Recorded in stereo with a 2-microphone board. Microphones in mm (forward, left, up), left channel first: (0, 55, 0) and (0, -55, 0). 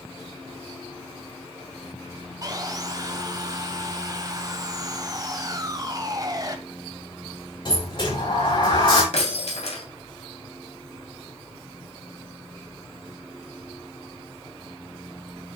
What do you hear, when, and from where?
2.4 s sawing: 35° right (ahead or behind), 1.0 m
7.7 s a sliding door: 50° left (ahead or behind), 4.5 m
9.1 s breaking glass: 75° left (ahead or behind), 3 m